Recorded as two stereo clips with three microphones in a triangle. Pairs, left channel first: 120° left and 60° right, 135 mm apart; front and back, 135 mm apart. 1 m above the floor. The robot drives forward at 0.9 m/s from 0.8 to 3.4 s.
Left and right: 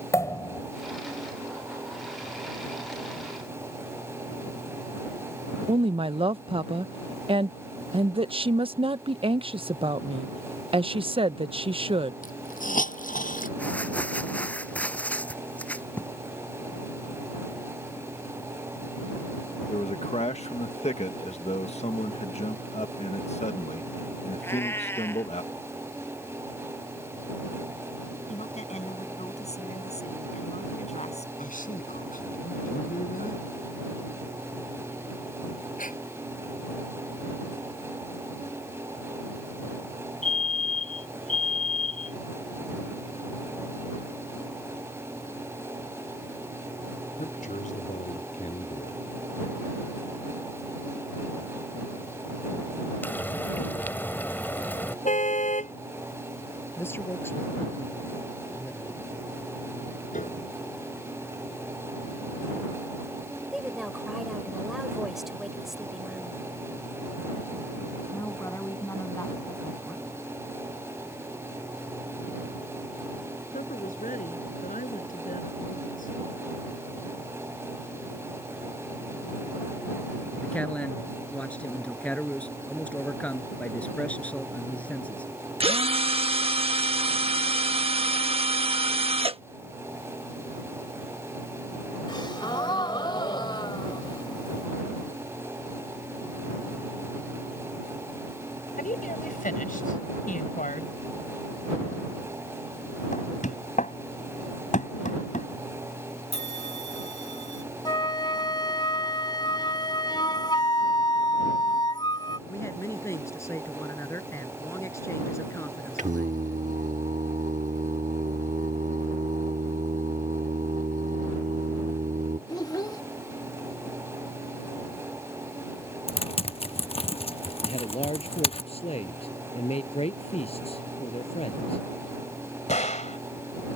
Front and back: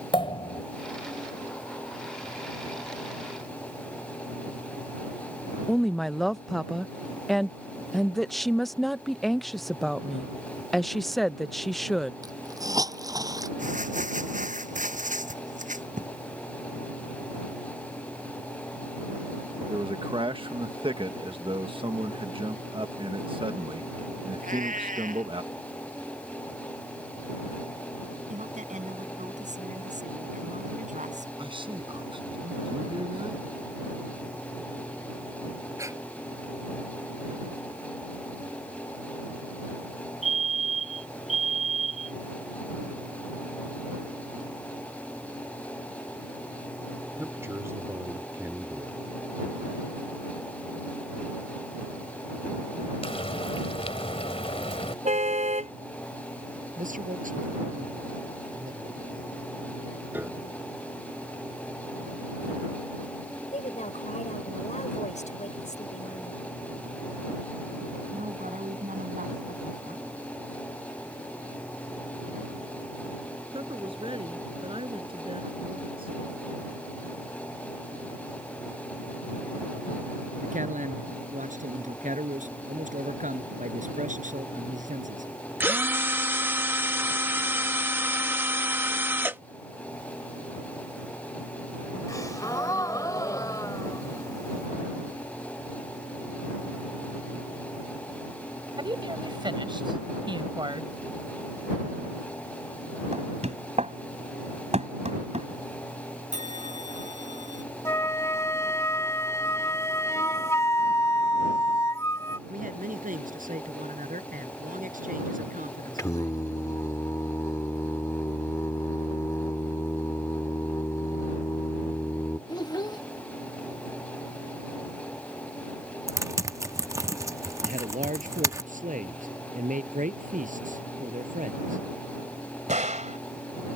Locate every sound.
0.1 s a pop: 50° left
5.7 s a woman speaking: 90° right
12.2 s a hiss: 115° left
13.6 s crumpling: 160° right
19.7 s a man speaking: 140° left
24.4 s a cat meowing: 165° right
28.3 s a woman speaking: 155° left
31.4 s a man speaking: 130° left
35.8 s breathing: 110° left
40.2 s a fire alarm: 145° left
47.2 s a man speaking: 110° left
53.0 s frying: 45° left
55.0 s a car horn: 145° left
56.8 s a man speaking: 165° right
60.1 s a piano: 105° left
63.5 s a woman speaking: 30° left
68.1 s a woman speaking: 170° right
73.5 s a woman speaking: 130° left
80.4 s a man speaking: 160° right
85.6 s a drill: 105° right
92.1 s a gasp: 65° left
98.8 s a woman speaking: 125° left
103.1 s knocking: 145° left
106.3 s a bell: 160° left
107.8 s a flute: 65° left
112.5 s a man speaking: 170° right
116.0 s singing: 65° right
122.5 s a child speaking: 60° left
126.1 s typing on a keyboard: 120° left
127.6 s a man speaking: 160° left
132.7 s a gunshot: 150° left